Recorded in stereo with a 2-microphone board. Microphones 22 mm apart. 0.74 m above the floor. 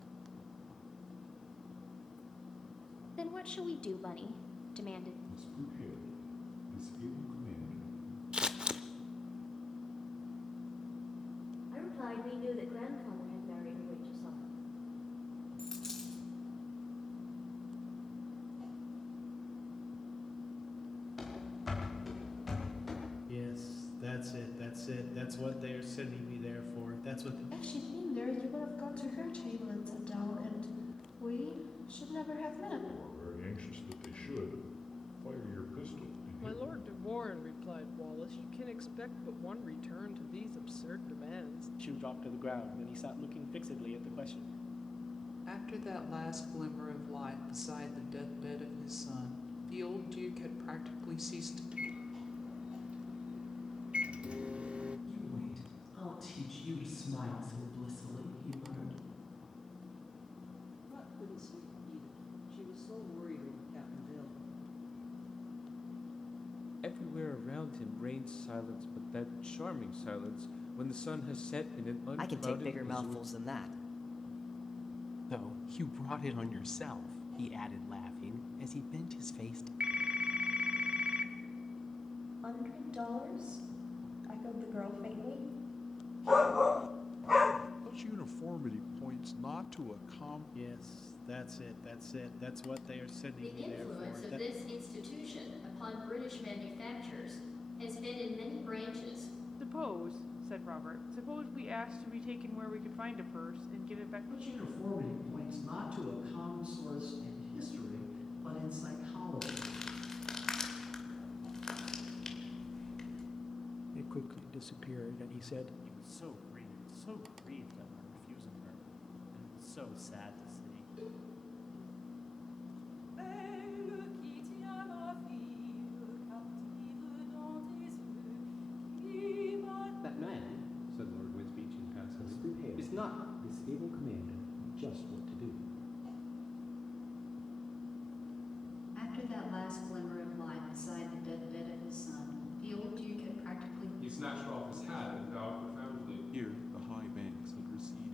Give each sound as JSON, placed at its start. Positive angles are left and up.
{"t": 3.2, "sound": "a woman speaking", "side_deg": 55, "distance_m": 1.2}
{"t": 5.3, "sound": "a man speaking", "side_deg": -65, "distance_m": 6.0}
{"t": 8.3, "sound": "scissors", "side_deg": -55, "distance_m": 0.7}
{"t": 11.7, "sound": "a woman speaking", "side_deg": 15, "distance_m": 3.0}
{"t": 15.6, "sound": "a dropped coin", "side_deg": 15, "distance_m": 4.0}
{"t": 21.2, "sound": "running footsteps", "side_deg": 10, "distance_m": 5.5}
{"t": 23.3, "sound": "a man speaking", "side_deg": -5, "distance_m": 2.0}
{"t": 27.5, "sound": "a woman speaking", "side_deg": 75, "distance_m": 4.5}
{"t": 32.9, "sound": "a man speaking", "side_deg": 70, "distance_m": 3.0}
{"t": 36.4, "sound": "a woman speaking", "side_deg": 35, "distance_m": 0.7}
{"t": 41.8, "sound": "a man speaking", "side_deg": 55, "distance_m": 1.2}
{"t": 45.5, "sound": "a woman speaking", "side_deg": -15, "distance_m": 2.0}
{"t": 51.7, "sound": "a microwave", "side_deg": -75, "distance_m": 0.9}
{"t": 55.1, "sound": "a woman speaking", "side_deg": 15, "distance_m": 9.5}
{"t": 60.9, "sound": "a woman speaking", "side_deg": 25, "distance_m": 2.0}
{"t": 66.8, "sound": "a man speaking", "side_deg": 55, "distance_m": 0.6}
{"t": 72.2, "sound": "a man speaking", "side_deg": 10, "distance_m": 0.9}
{"t": 75.3, "sound": "a woman speaking", "side_deg": 30, "distance_m": 0.7}
{"t": 79.8, "sound": "a phone ringing", "side_deg": -70, "distance_m": 1.0}
{"t": 82.4, "sound": "a woman speaking", "side_deg": -65, "distance_m": 4.0}
{"t": 86.3, "sound": "a shout", "side_deg": -15, "distance_m": 0.6}
{"t": 87.8, "sound": "a man speaking", "side_deg": 5, "distance_m": 0.6}
{"t": 90.5, "sound": "a man speaking", "side_deg": 25, "distance_m": 0.7}
{"t": 93.4, "sound": "a woman speaking", "side_deg": 15, "distance_m": 7.0}
{"t": 99.6, "sound": "a woman speaking", "side_deg": -50, "distance_m": 1.1}
{"t": 104.3, "sound": "a man speaking", "side_deg": -75, "distance_m": 10.0}
{"t": 109.4, "sound": "crumpling", "side_deg": 35, "distance_m": 2.5}
{"t": 114.0, "sound": "a man speaking", "side_deg": 15, "distance_m": 1.0}
{"t": 115.8, "sound": "a man speaking", "side_deg": 5, "distance_m": 1.6}
{"t": 121.0, "sound": "a cowbell", "side_deg": -55, "distance_m": 8.5}
{"t": 123.2, "sound": "dripping", "side_deg": -5, "distance_m": 1.1}
{"t": 130.0, "sound": "a man speaking", "side_deg": 0, "distance_m": 1.6}
{"t": 132.2, "sound": "a man speaking", "side_deg": -55, "distance_m": 1.7}
{"t": 138.9, "sound": "a woman speaking", "side_deg": 65, "distance_m": 8.5}
{"t": 144.0, "sound": "a man speaking", "side_deg": -70, "distance_m": 7.0}
{"t": 146.3, "sound": "a man speaking", "side_deg": -50, "distance_m": 1.0}